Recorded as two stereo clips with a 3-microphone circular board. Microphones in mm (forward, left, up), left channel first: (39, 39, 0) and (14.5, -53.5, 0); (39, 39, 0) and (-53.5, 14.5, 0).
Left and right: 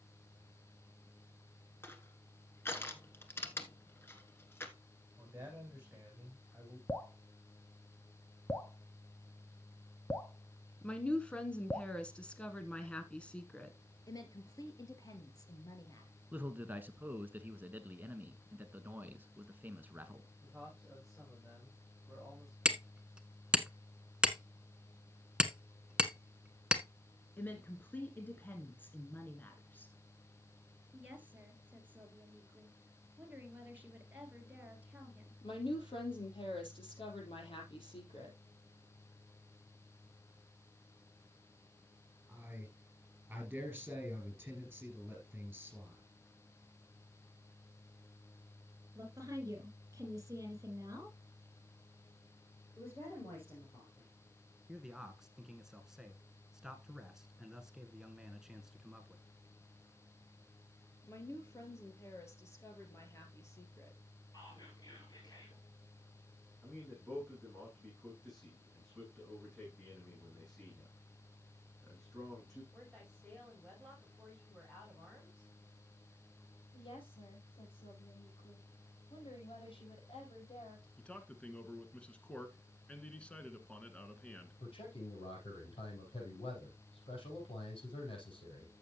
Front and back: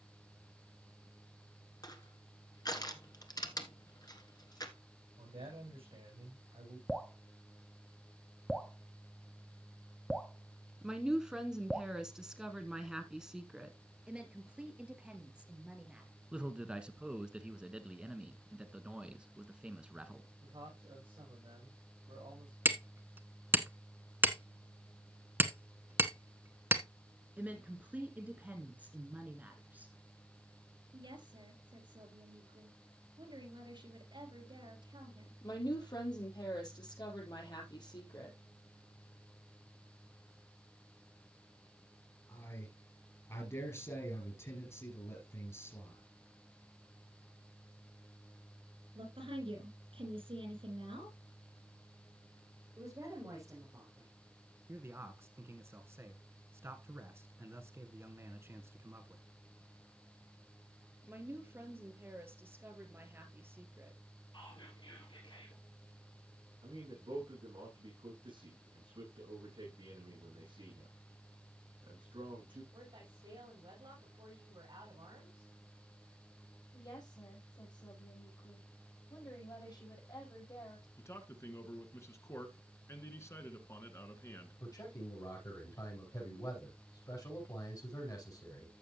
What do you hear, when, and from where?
1.8 s crushing: 20° left, 1.2 m
5.2 s a man speaking: straight behind, 7.5 m
6.9 s dripping: 100° left, 0.6 m
10.8 s a woman speaking: 125° left, 1.1 m
14.1 s a woman speaking: 115° left, 2 m
16.3 s a man speaking: 110° right, 1.1 m
20.4 s a man speaking: 165° left, 7.5 m
22.6 s hammering: 165° right, 0.8 m
27.4 s a woman speaking: 130° left, 1.7 m
30.9 s a woman speaking: 175° right, 3 m
35.4 s a woman speaking: 55° left, 3.5 m
42.3 s a man speaking: 30° right, 2.5 m
49.0 s a woman speaking: 160° right, 4 m
52.8 s a woman speaking: 135° left, 5 m
54.7 s a man speaking: 175° left, 1.2 m
61.0 s a woman speaking: 130° left, 2 m
64.3 s whispering: 35° left, 2 m
66.6 s a man speaking: 160° left, 9 m
72.7 s a woman speaking: 160° left, 9.5 m
76.7 s a woman speaking: 60° left, 5.5 m
81.0 s a man speaking: 10° left, 1.5 m
84.6 s a man speaking: 65° left, 6 m